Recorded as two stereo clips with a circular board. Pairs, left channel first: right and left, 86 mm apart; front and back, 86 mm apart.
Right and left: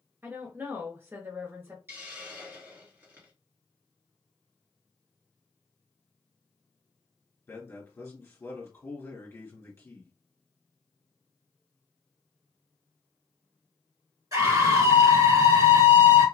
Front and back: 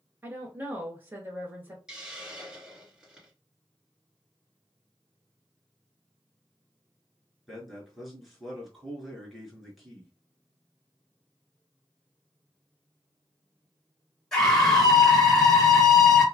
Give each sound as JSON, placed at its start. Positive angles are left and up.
{"t": 0.2, "sound": "a woman speaking", "azimuth_deg": 130, "distance_m": 1.5}
{"t": 1.9, "sound": "a hiss", "azimuth_deg": 110, "distance_m": 1.5}
{"t": 7.5, "sound": "a man speaking", "azimuth_deg": -90, "distance_m": 1.4}
{"t": 14.3, "sound": "a scream", "azimuth_deg": 80, "distance_m": 2.0}